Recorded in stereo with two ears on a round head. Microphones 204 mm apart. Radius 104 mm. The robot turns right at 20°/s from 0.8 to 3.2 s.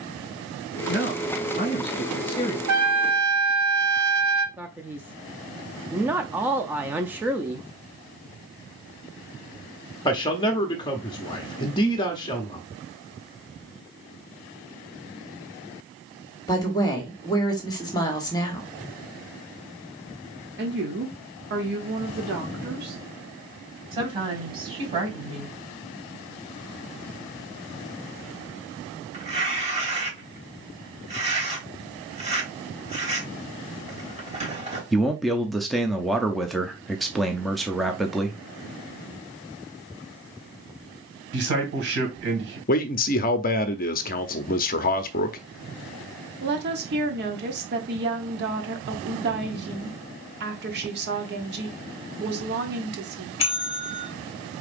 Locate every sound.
0.9 s a man speaking: 130° left, 2.5 m; by 2.6 s 165° left, 2.5 m
2.7 s a trumpet: 85° right, 1.0 m; by 4.5 s 80° right, 1.0 m
4.6 s a man speaking: 10° right (ahead or behind), 0.5 m
10.1 s a man speaking: 20° left (ahead or behind), 0.8 m
16.5 s a woman speaking: 20° left (ahead or behind), 1.4 m
20.6 s a woman speaking: 50° right (ahead or behind), 1.2 m
23.9 s a woman speaking: 25° right (ahead or behind), 3.5 m
29.1 s tearing paper: 30° right (ahead or behind), 3.5 m
34.9 s a man speaking: centre (ahead or behind), 0.6 m
41.3 s a man speaking: 55° right (ahead or behind), 3 m
42.7 s a man speaking: 40° left (ahead or behind), 0.7 m
46.4 s a woman speaking: 50° right (ahead or behind), 1.3 m
53.4 s a bell: 25° left (ahead or behind), 1.2 m